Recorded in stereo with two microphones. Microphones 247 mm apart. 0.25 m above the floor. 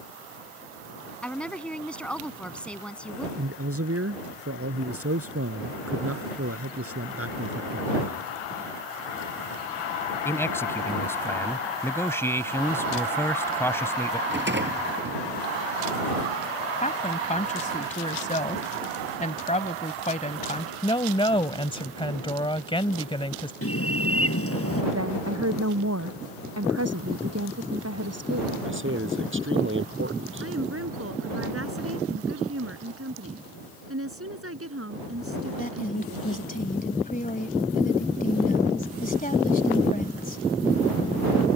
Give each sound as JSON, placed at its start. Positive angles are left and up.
{"t": 1.2, "sound": "a woman speaking", "side_deg": 5}
{"t": 3.4, "sound": "a man speaking", "side_deg": -70}
{"t": 10.2, "sound": "a man speaking", "side_deg": 10}
{"t": 14.3, "sound": "a rattle", "side_deg": -50}
{"t": 16.8, "sound": "a woman speaking", "side_deg": 30}
{"t": 20.8, "sound": "a woman speaking", "side_deg": 20}
{"t": 23.6, "sound": "a bird", "side_deg": 70}
{"t": 24.9, "sound": "a woman speaking", "side_deg": -85}
{"t": 28.6, "sound": "a man speaking", "side_deg": -55}
{"t": 30.4, "sound": "a woman speaking", "side_deg": -70}
{"t": 35.6, "sound": "a woman speaking", "side_deg": 35}